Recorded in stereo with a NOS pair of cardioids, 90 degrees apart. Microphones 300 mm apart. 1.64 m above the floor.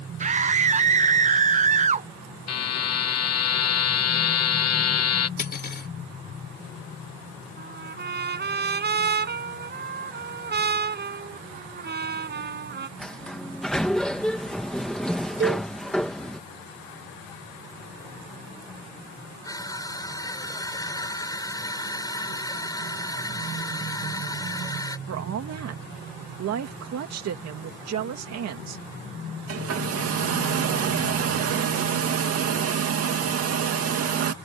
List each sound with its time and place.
0.2 s a scream: 25° right
2.5 s a buzzer: 55° left
5.4 s cutlery clinking: 35° left
7.6 s a trumpet: 35° right
13.0 s a sliding door: 5° left
15.4 s a cowbell: 40° right
19.4 s crushing: 10° left
25.1 s a woman speaking: 60° right
29.5 s a hair dryer: 50° right